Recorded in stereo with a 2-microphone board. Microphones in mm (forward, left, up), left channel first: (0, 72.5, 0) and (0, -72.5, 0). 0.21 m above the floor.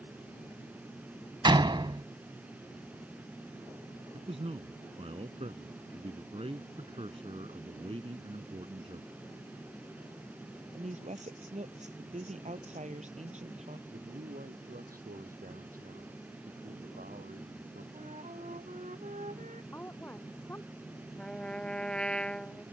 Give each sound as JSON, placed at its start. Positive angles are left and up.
{"t": 1.4, "sound": "a door slam", "side_deg": -35}
{"t": 4.1, "sound": "a man speaking", "side_deg": -45}
{"t": 10.7, "sound": "a woman speaking", "side_deg": -55}
{"t": 13.9, "sound": "a man speaking", "side_deg": -80}
{"t": 17.9, "sound": "a flute", "side_deg": -55}
{"t": 19.7, "sound": "a woman speaking", "side_deg": 15}
{"t": 21.2, "sound": "a trumpet", "side_deg": 5}